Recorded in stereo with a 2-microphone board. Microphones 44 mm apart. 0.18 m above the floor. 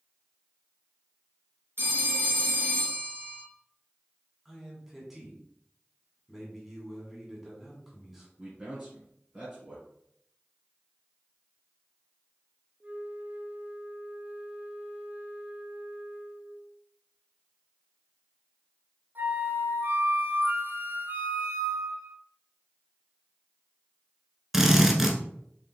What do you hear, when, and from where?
1.8 s a phone ringing: 60° right (ahead or behind), 1.6 m
4.5 s a man speaking: 5° right (ahead or behind), 1.9 m
8.4 s a man speaking: 15° right (ahead or behind), 1.8 m
12.8 s a flute: 35° right (ahead or behind), 0.9 m
19.1 s a flute: 50° right (ahead or behind), 0.8 m
24.5 s a drill: 10° right (ahead or behind), 0.8 m